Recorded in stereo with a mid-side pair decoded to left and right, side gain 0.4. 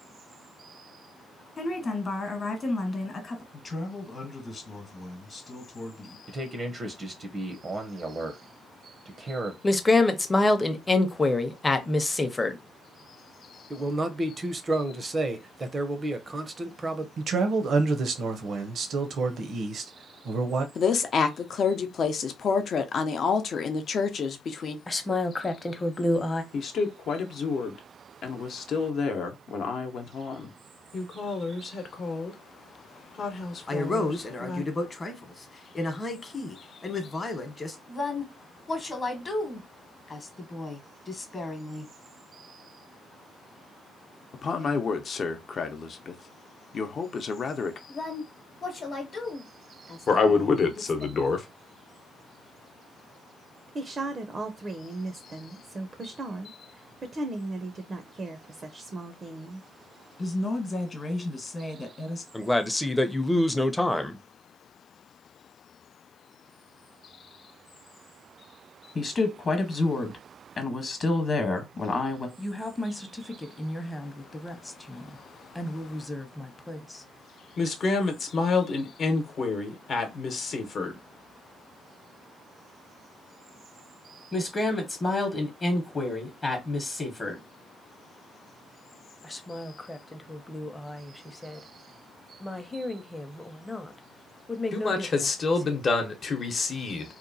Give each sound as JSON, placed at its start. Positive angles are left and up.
{"t": 1.6, "sound": "a woman speaking", "azimuth_deg": 35, "distance_m": 1.1}
{"t": 3.5, "sound": "a man speaking", "azimuth_deg": 40, "distance_m": 1.1}
{"t": 6.3, "sound": "a man speaking", "azimuth_deg": -45, "distance_m": 0.6}
{"t": 9.6, "sound": "a man speaking", "azimuth_deg": 20, "distance_m": 0.7}
{"t": 13.7, "sound": "a man speaking", "azimuth_deg": -35, "distance_m": 0.6}
{"t": 17.2, "sound": "a man speaking", "azimuth_deg": -65, "distance_m": 0.7}
{"t": 20.8, "sound": "a woman speaking", "azimuth_deg": 55, "distance_m": 0.5}
{"t": 24.9, "sound": "a woman speaking", "azimuth_deg": 25, "distance_m": 0.8}
{"t": 26.5, "sound": "a woman speaking", "azimuth_deg": 65, "distance_m": 0.7}
{"t": 30.9, "sound": "a woman speaking", "azimuth_deg": 50, "distance_m": 0.8}
{"t": 33.7, "sound": "a man speaking", "azimuth_deg": 30, "distance_m": 0.9}
{"t": 37.9, "sound": "a woman speaking", "azimuth_deg": 35, "distance_m": 0.9}
{"t": 44.3, "sound": "a man speaking", "azimuth_deg": 50, "distance_m": 0.6}
{"t": 47.9, "sound": "a woman speaking", "azimuth_deg": 50, "distance_m": 0.9}
{"t": 50.1, "sound": "a man speaking", "azimuth_deg": 50, "distance_m": 0.7}
{"t": 53.8, "sound": "a woman speaking", "azimuth_deg": -45, "distance_m": 0.5}
{"t": 60.2, "sound": "a woman speaking", "azimuth_deg": 35, "distance_m": 1.1}
{"t": 62.3, "sound": "a man speaking", "azimuth_deg": 10, "distance_m": 0.6}
{"t": 69.0, "sound": "a woman speaking", "azimuth_deg": 40, "distance_m": 1.1}
{"t": 72.4, "sound": "a woman speaking", "azimuth_deg": 15, "distance_m": 0.7}
{"t": 77.6, "sound": "a man speaking", "azimuth_deg": 55, "distance_m": 0.9}
{"t": 84.3, "sound": "a man speaking", "azimuth_deg": 30, "distance_m": 0.9}
{"t": 89.2, "sound": "a woman speaking", "azimuth_deg": 15, "distance_m": 0.7}
{"t": 94.7, "sound": "a man speaking", "azimuth_deg": 40, "distance_m": 0.8}